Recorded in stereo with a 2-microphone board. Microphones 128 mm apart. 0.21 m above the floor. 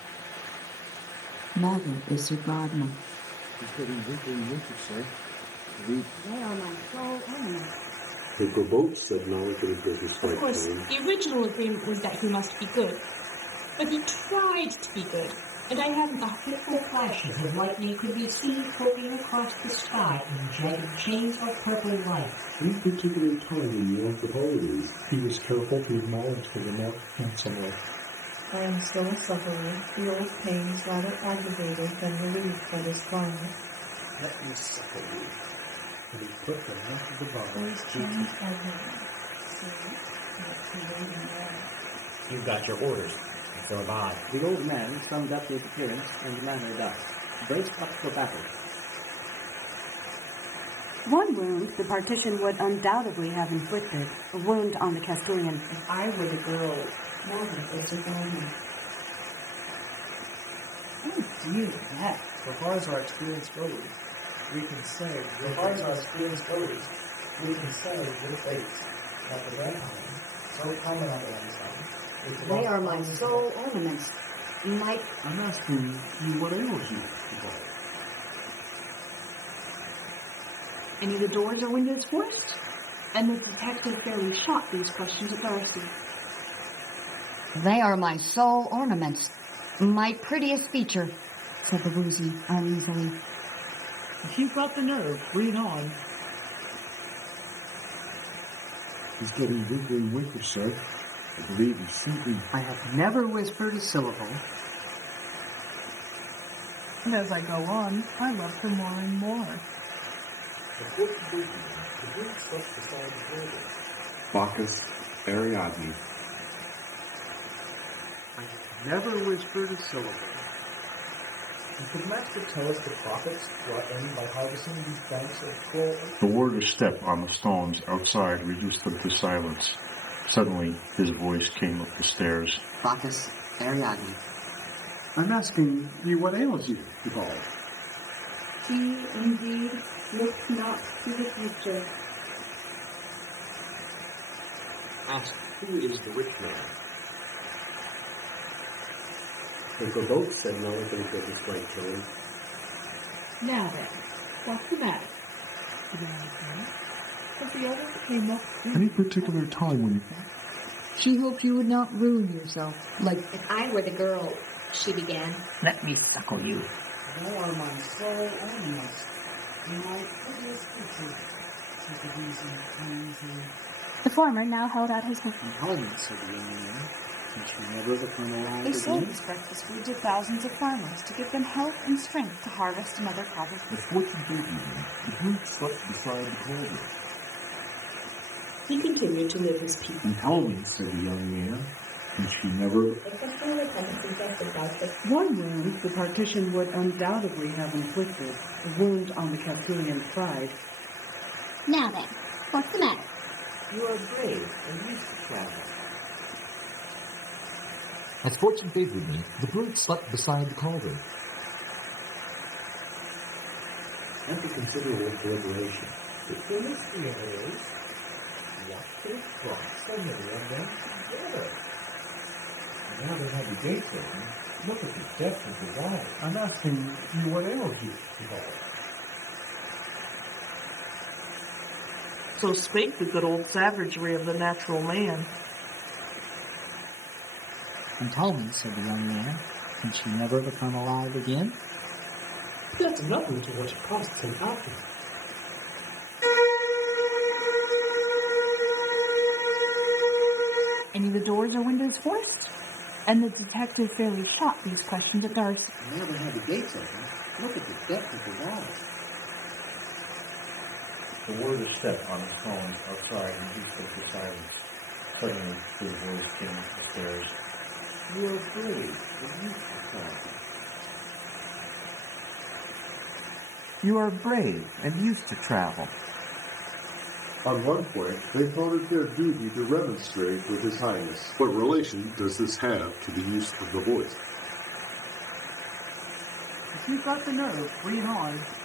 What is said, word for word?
Mother is her gardener. You couldn't drink in winter, sir. We... They are my sole enemy. The boats said no to the British. Of course, the original agreement was that he must be good. But he tried to be good, and I haven't... A fitful flashes of lightning could be seen floating across the sky in jagged chains of purple light. Any particular time in the Ark of Holidays, he was careful to acknowledge her remark handsomely. I am still suffering. The old pains rather aggravated than relieved by this climate. Let me suffer you. And he put the length of the bottle. Those chains are heavy. See, that's the waiting there. You've got your orders. So bad. The old man summed up his appearance and manner thus. Braced up for battle. One wound the partition would undoubtedly have inflicted, a wound on the Castilian. If I were the girl, Mother is a gardener. Oh dear, that. So far as our experience goes, we can say, so far as our experience goes, we can say with faith that the vampire, so common on the Amazon, they are my sole ornaments. You might... I'm asking you what ails you, people. Any of the doors or windows forced? And the detective fairly shot these questions at Dorothy. They are my sole ornaments. My prettiest feature, said the woozy uneasily. If you've got the nerve, breathe on. He's getting weaker and weaker, sir. I believe he's simply... I have never whispered a syllable. And as I go on, I love her more and more. Bacchus, Ariadne. I have never whispered a syllable. And could Master tell us the profits brought in by harvesting these banks of coal? The warder's step on the stones outside reduced them to silence. Suddenly, his voice came up the stairs. Bacchus, Ariadne. I'm asking you what ails you, Evolve. He, indeed, looked not to the future. Ask, who is the rich man? The boat said no one could get this quite killing. Now then, what's the matter? demanded Mary. But the other came up... Any particular time when you... She hoped you would not ruin yourself, like... If I were the girl, she began. Let me suckle you. They are my sole ornaments. My prettiest feature, said the reason uneasily. The farmer now held out his hand. Intelligent, said the young man. Did you never become alive They sold this breakfast food to thousands of farmers to give them health and strength to harvest another crop of food. At fourteen thirty, the group slept beside the cauldron. He continued to live his peace. Intelligent, said the young man. And she never... One wound the partition would undoubtedly have inflicted, a wound on the Castilian pride. Now then, what's the matter? You are brave and used to travel. As fortune favored me, the brute slept beside the cauldron. After considerable deliberation, the first thing is, what they brought so many of them together. Now they have the gates open, look at the depth of his eyes. I'm asking you what ails you, Evolve. So spake the good old savagery of the natural man. And tell me, said the young man, can she never become alive again? That's nothing to what it costs an outfit. Any of the doors or windows forced? And the detective fairly shot these questions at Darcy. Now they have the gates open. Look at the depth of the walls. The warder's step on the stone outside reduced them to silence. Suddenly, his voice came up the stairs. You are brave and used to travel. You are brave and used to travel. On one point, they thought it their duty to remonstrate with His Highness. What relation does this have to the use of the voice? If you've got the nerve, breathe on.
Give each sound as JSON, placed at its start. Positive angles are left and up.
{"t": 1.6, "sound": "a woman speaking", "side_deg": 30, "distance_m": 1.6}
{"t": 3.6, "sound": "a man speaking", "side_deg": 15, "distance_m": 2.5}
{"t": 6.2, "sound": "a woman speaking", "side_deg": 10, "distance_m": 2.5}
{"t": 8.4, "sound": "a man speaking", "side_deg": -65, "distance_m": 5.0}
{"t": 10.2, "sound": "a woman speaking", "side_deg": 50, "distance_m": 1.9}
{"t": 16.5, "sound": "a man speaking", "side_deg": 50, "distance_m": 9.5}
{"t": 22.6, "sound": "a man speaking", "side_deg": 55, "distance_m": 7.0}
{"t": 25.1, "sound": "a man speaking", "side_deg": -60, "distance_m": 4.0}
{"t": 28.5, "sound": "a woman speaking", "side_deg": -75, "distance_m": 8.0}
{"t": 34.2, "sound": "a man speaking", "side_deg": -40, "distance_m": 3.5}
{"t": 37.5, "sound": "a woman speaking", "side_deg": -80, "distance_m": 7.5}
{"t": 42.3, "sound": "a man speaking", "side_deg": -50, "distance_m": 4.0}
{"t": 44.3, "sound": "a man speaking", "side_deg": -65, "distance_m": 3.0}
{"t": 51.1, "sound": "a woman speaking", "side_deg": 15, "distance_m": 1.1}
{"t": 55.7, "sound": "a woman speaking", "side_deg": 15, "distance_m": 9.5}
{"t": 57.2, "sound": "a woman speaking", "side_deg": 40, "distance_m": 7.0}
{"t": 61.0, "sound": "a woman speaking", "side_deg": -80, "distance_m": 7.5}
{"t": 62.5, "sound": "a man speaking", "side_deg": -5, "distance_m": 4.0}
{"t": 65.4, "sound": "a man speaking", "side_deg": 45, "distance_m": 9.5}
{"t": 72.4, "sound": "a woman speaking", "side_deg": -70, "distance_m": 8.0}
{"t": 75.2, "sound": "a man speaking", "side_deg": -55, "distance_m": 2.5}
{"t": 81.0, "sound": "a woman speaking", "side_deg": -10, "distance_m": 2.5}
{"t": 87.5, "sound": "a woman speaking", "side_deg": -5, "distance_m": 1.1}
{"t": 94.2, "sound": "a woman speaking", "side_deg": -60, "distance_m": 2.5}
{"t": 99.2, "sound": "a man speaking", "side_deg": -55, "distance_m": 2.5}
{"t": 102.5, "sound": "a man speaking", "side_deg": -35, "distance_m": 1.5}
{"t": 107.0, "sound": "a woman speaking", "side_deg": -25, "distance_m": 1.2}
{"t": 110.8, "sound": "a man speaking", "side_deg": 40, "distance_m": 5.5}
{"t": 114.3, "sound": "a man speaking", "side_deg": 20, "distance_m": 3.5}
{"t": 118.4, "sound": "a man speaking", "side_deg": -10, "distance_m": 3.0}
{"t": 121.8, "sound": "a man speaking", "side_deg": -40, "distance_m": 4.5}
{"t": 126.2, "sound": "a man speaking", "side_deg": -10, "distance_m": 1.7}
{"t": 132.8, "sound": "a man speaking", "side_deg": -35, "distance_m": 1.8}
{"t": 135.2, "sound": "a man speaking", "side_deg": 35, "distance_m": 2.5}
{"t": 138.6, "sound": "a woman speaking", "side_deg": -60, "distance_m": 3.5}
{"t": 145.1, "sound": "a man speaking", "side_deg": -50, "distance_m": 3.5}
{"t": 149.8, "sound": "a man speaking", "side_deg": 20, "distance_m": 3.0}
{"t": 153.4, "sound": "a woman speaking", "side_deg": -70, "distance_m": 2.5}
{"t": 158.7, "sound": "a man speaking", "side_deg": 5, "distance_m": 0.9}
{"t": 160.1, "sound": "a woman speaking", "side_deg": -40, "distance_m": 1.3}
{"t": 163.3, "sound": "a woman speaking", "side_deg": 10, "distance_m": 4.5}
{"t": 165.6, "sound": "a man speaking", "side_deg": -10, "distance_m": 1.6}
{"t": 167.1, "sound": "a woman speaking", "side_deg": -45, "distance_m": 7.5}
{"t": 174.1, "sound": "a woman speaking", "side_deg": 30, "distance_m": 1.0}
{"t": 175.4, "sound": "a man speaking", "side_deg": -40, "distance_m": 1.7}
{"t": 178.6, "sound": "a woman speaking", "side_deg": -5, "distance_m": 1.2}
{"t": 183.7, "sound": "a man speaking", "side_deg": 20, "distance_m": 1.7}
{"t": 188.7, "sound": "a woman speaking", "side_deg": 50, "distance_m": 3.0}
{"t": 190.0, "sound": "a man speaking", "side_deg": 20, "distance_m": 2.0}
{"t": 193.0, "sound": "a woman speaking", "side_deg": 45, "distance_m": 5.5}
{"t": 195.0, "sound": "a woman speaking", "side_deg": 10, "distance_m": 3.5}
{"t": 201.7, "sound": "a woman speaking", "side_deg": 30, "distance_m": 1.2}
{"t": 203.7, "sound": "a man speaking", "side_deg": -60, "distance_m": 3.0}
{"t": 208.2, "sound": "a man speaking", "side_deg": 35, "distance_m": 1.2}
{"t": 214.3, "sound": "a man speaking", "side_deg": -70, "distance_m": 6.0}
{"t": 216.5, "sound": "a man speaking", "side_deg": -60, "distance_m": 5.0}
{"t": 222.9, "sound": "a man speaking", "side_deg": -70, "distance_m": 7.0}
{"t": 226.2, "sound": "a man speaking", "side_deg": -15, "distance_m": 7.0}
{"t": 232.4, "sound": "a woman speaking", "side_deg": -5, "distance_m": 1.6}
{"t": 238.0, "sound": "a man speaking", "side_deg": -40, "distance_m": 1.2}
{"t": 242.7, "sound": "a woman speaking", "side_deg": 50, "distance_m": 3.5}
{"t": 246.2, "sound": "a violin", "side_deg": 20, "distance_m": 0.5}
{"t": 250.9, "sound": "a woman speaking", "side_deg": 15, "distance_m": 1.0}
{"t": 255.8, "sound": "a man speaking", "side_deg": 35, "distance_m": 4.0}
{"t": 261.3, "sound": "a man speaking", "side_deg": 15, "distance_m": 7.0}
{"t": 268.1, "sound": "a man speaking", "side_deg": 10, "distance_m": 3.5}
{"t": 273.8, "sound": "a man speaking", "side_deg": -20, "distance_m": 1.0}
{"t": 277.4, "sound": "a man speaking", "side_deg": -40, "distance_m": 3.5}
{"t": 281.4, "sound": "a man speaking", "side_deg": -40, "distance_m": 2.0}
{"t": 286.7, "sound": "a woman speaking", "side_deg": -30, "distance_m": 1.6}